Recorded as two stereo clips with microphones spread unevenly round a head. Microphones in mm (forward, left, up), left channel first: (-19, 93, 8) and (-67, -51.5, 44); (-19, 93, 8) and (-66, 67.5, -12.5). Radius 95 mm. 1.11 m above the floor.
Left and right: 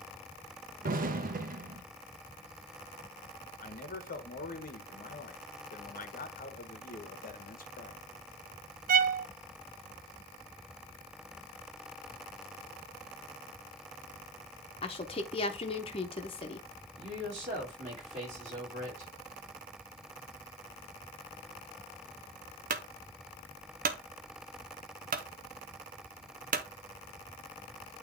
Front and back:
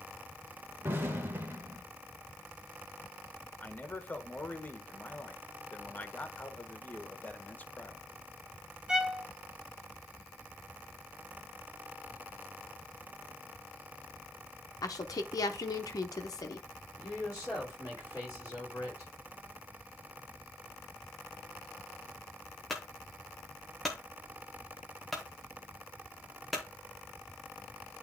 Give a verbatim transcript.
I never felt more relieved in my life than when I got out of the view of that immense crowd. I shall take the afternoon train to the city. You yourself make faces over it.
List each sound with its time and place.
0.8 s an explosion: 140° right, 1.1 m
3.6 s a man speaking: 90° left, 1.5 m
8.9 s a violin: 105° right, 0.5 m
14.8 s a woman speaking: 25° left, 1.0 m
17.0 s a woman speaking: 50° right, 3.5 m
22.7 s a clunk: 80° right, 0.9 m